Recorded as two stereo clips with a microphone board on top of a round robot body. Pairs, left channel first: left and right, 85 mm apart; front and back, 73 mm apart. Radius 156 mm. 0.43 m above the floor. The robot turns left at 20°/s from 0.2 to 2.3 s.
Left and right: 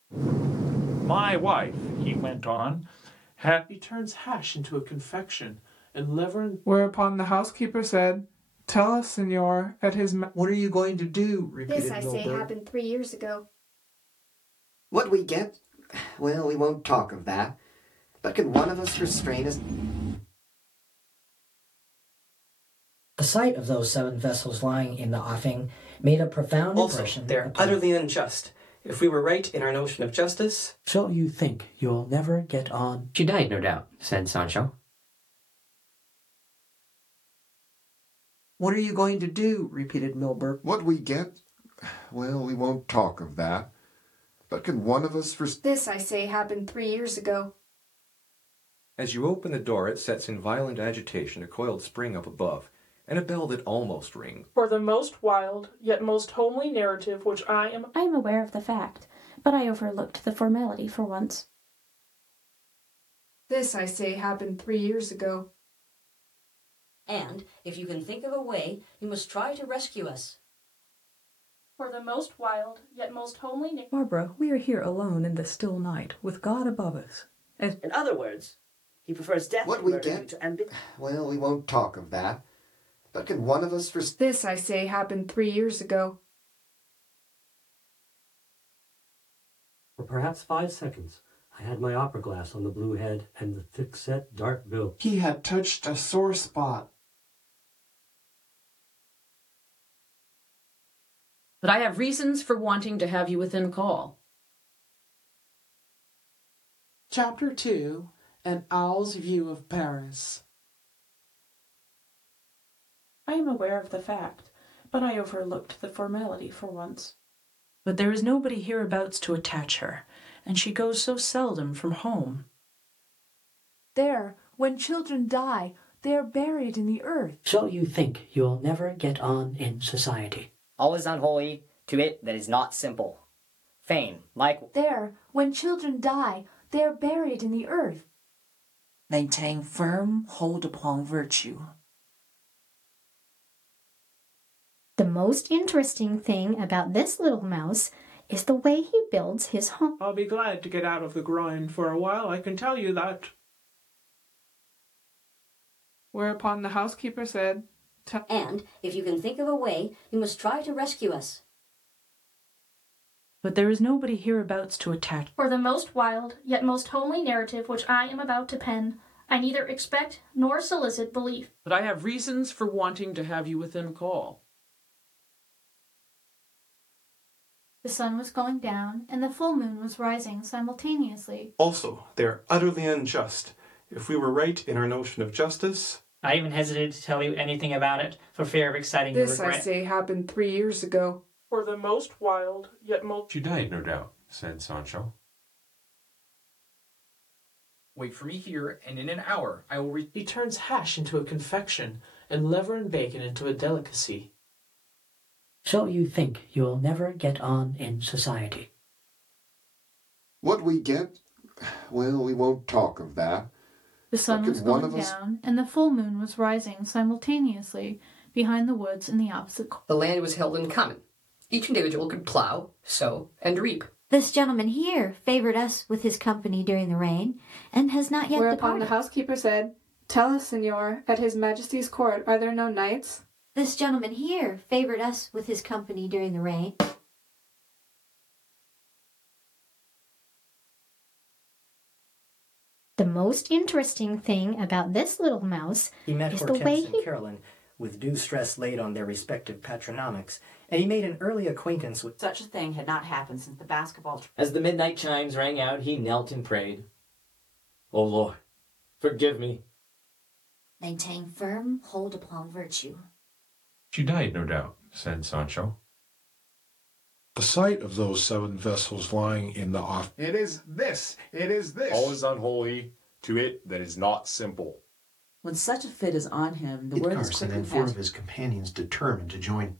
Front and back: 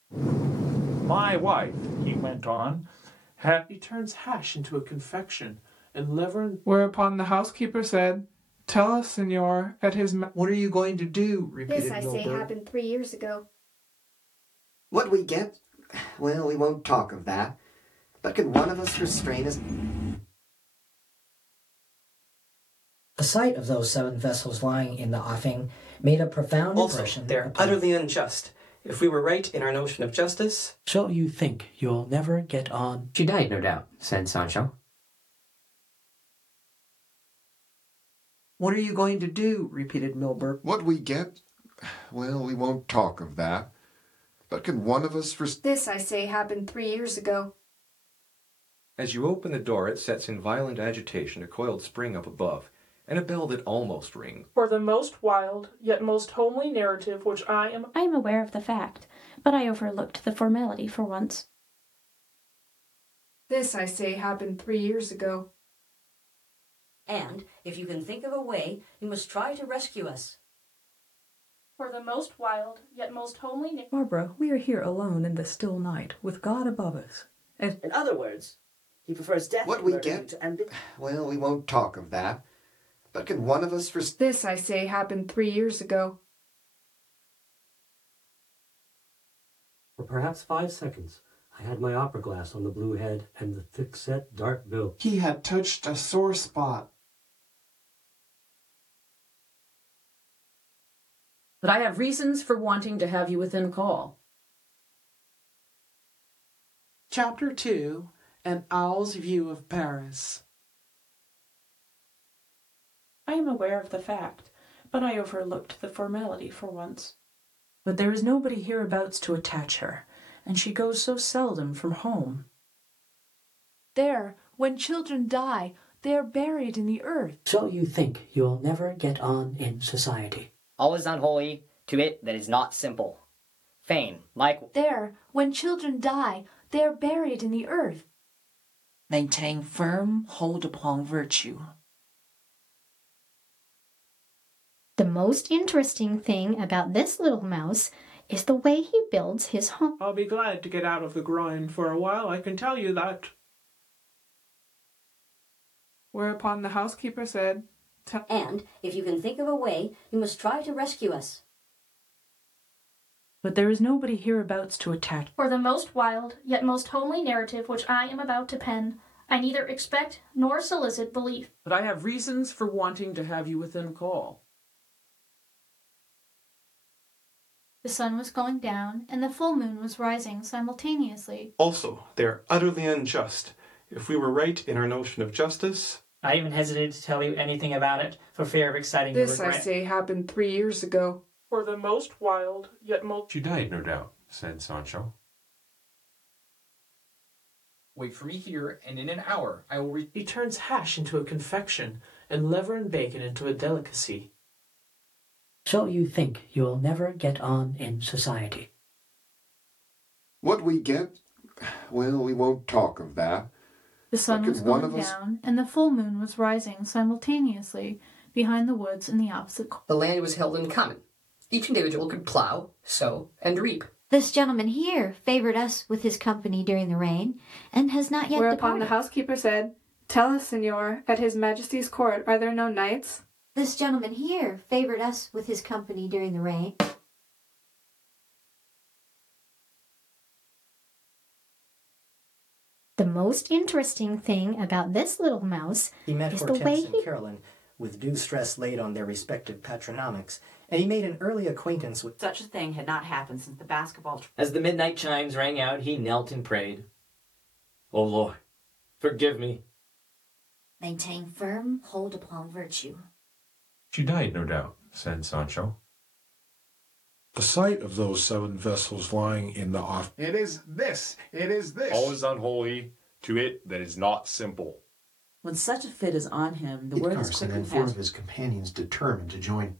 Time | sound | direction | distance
1.1 | a man speaking | 170° right | 1.1 m
3.7 | a woman speaking | 140° left | 1.9 m
6.7 | a woman speaking | 115° left | 1.1 m
10.3 | a woman speaking | 70° left | 1.4 m
11.7 | a woman speaking | 20° left | 1.3 m
14.9 | a man speaking | 35° left | 1.4 m
18.6 | a drawer | 60° right | 0.7 m
23.2 | a man speaking | 25° right | 1.3 m
26.8 | a man speaking | 40° left | 1.6 m
30.9 | a man speaking | 100° left | 0.8 m
33.1 | a man speaking | 25° right | 0.9 m
38.6 | a woman speaking | 45° left | 0.9 m
40.6 | a man speaking | 85° left | 1.0 m
45.6 | a woman speaking | 45° right | 1.3 m
49.0 | a man speaking | 130° left | 1.0 m
54.6 | a woman speaking | 135° left | 1.8 m
58.0 | a woman speaking | 75° right | 0.8 m
63.5 | a woman speaking | 55° left | 1.5 m
67.1 | a woman speaking | 125° left | 1.8 m
71.8 | a woman speaking | 45° left | 1.4 m
73.9 | a woman speaking | 40° left | 0.8 m
77.8 | a man speaking | 170° right | 1.4 m
79.6 | a man speaking | 95° left | 1.3 m
84.2 | a woman speaking | 135° right | 0.9 m
90.0 | a man speaking | 150° left | 2.5 m
95.0 | a woman speaking | 150° left | 2 m
101.6 | a woman speaking | 170° left | 1.0 m
107.1 | a woman speaking | 100° left | 1.1 m
113.3 | a woman speaking | 100° left | 1.6 m
117.9 | a woman speaking | 175° left | 1.0 m
124.0 | a woman speaking | 105° left | 0.8 m
127.5 | a man speaking | 160° right | 1.2 m
130.8 | a man speaking | 125° right | 0.8 m
134.8 | a woman speaking | 85° right | 1.3 m
139.1 | a woman speaking | 115° right | 0.9 m
145.0 | a woman speaking | 115° right | 0.8 m
150.0 | a woman speaking | 140° right | 1.1 m
156.1 | a woman speaking | 25° left | 0.8 m
158.3 | a woman speaking | 35° left | 1.6 m
163.4 | a woman speaking | 35° right | 0.7 m
165.4 | a woman speaking | 40° left | 1.7 m
171.7 | a woman speaking | 10° right | 0.8 m
177.8 | a woman speaking | 95° right | 1.4 m
181.6 | a man speaking | 130° right | 1.3 m
186.2 | a man speaking | 170° right | 1.5 m
189.1 | a woman speaking | 50° right | 1.2 m
191.5 | a woman speaking | 135° left | 2.0 m
193.3 | a man speaking | 140° right | 1.2 m
198.0 | a man speaking | 150° left | 2 m
200.2 | a woman speaking | 130° left | 1.6 m
205.7 | a man speaking | 40° right | 1.2 m
210.4 | a man speaking | 55° right | 1.0 m
214.1 | a woman speaking | 35° right | 0.8 m
219.9 | a man speaking | 155° right | 1.4 m
224.1 | a woman speaking | 50° left | 0.9 m
228.3 | a woman speaking | 65° right | 1.1 m
233.6 | a woman speaking | 160° right | 1.6 m
236.8 | a snare drum | 100° left | 1.0 m
243.0 | a woman speaking | 155° left | 0.8 m
246.1 | a man speaking | 150° left | 1.1 m
252.2 | a woman speaking | 115° left | 1.6 m
254.4 | a man speaking | 85° left | 1.2 m
260.8 | a woman speaking | 120° left | 1.9 m
263.9 | a man speaking | 20° right | 1.3 m
267.4 | a man speaking | 150° left | 0.9 m
270.2 | a man speaking | 140° left | 0.9 m
271.9 | a man speaking | 110° left | 1.0 m
275.4 | a woman speaking | 130° left | 1.1 m
276.9 | a man speaking | 175° right | 2 m